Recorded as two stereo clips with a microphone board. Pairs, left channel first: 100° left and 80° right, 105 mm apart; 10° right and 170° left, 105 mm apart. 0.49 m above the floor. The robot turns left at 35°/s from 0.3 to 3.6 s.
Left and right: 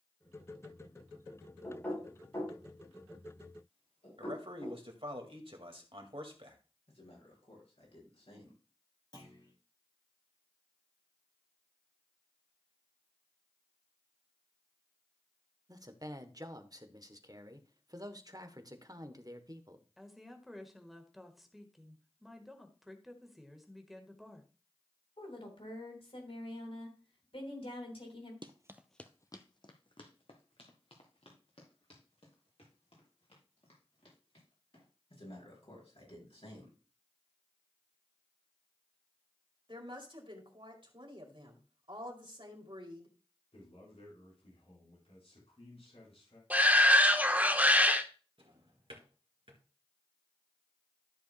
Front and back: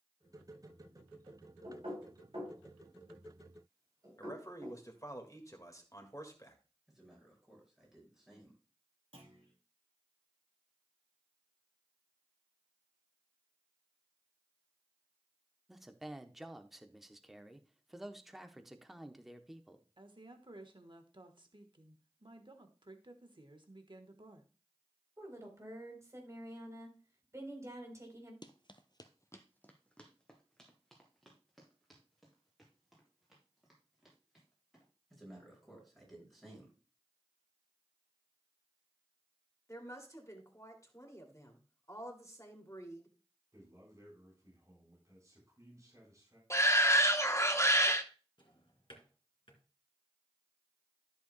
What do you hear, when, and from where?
1.6 s knocking: straight behind, 7.5 m; by 4.8 s 115° left, 7.5 m
4.2 s a man speaking: 65° right, 1.8 m
6.9 s a man speaking: 85° left, 6.5 m
9.1 s a clunk: 145° left, 4 m
15.7 s a man speaking: 105° right, 0.9 m
20.0 s a woman speaking: 165° right, 1.3 m
25.2 s a woman speaking: 110° left, 3 m
28.4 s running footsteps: 45° right, 0.8 m; by 34.9 s 80° left, 8 m
35.1 s a man speaking: 80° left, 6 m
39.7 s a woman speaking: 65° right, 2 m
43.5 s a man speaking: 115° left, 4 m
46.5 s a shout: 25° right, 0.9 m
48.4 s a drawer: 50° right, 2 m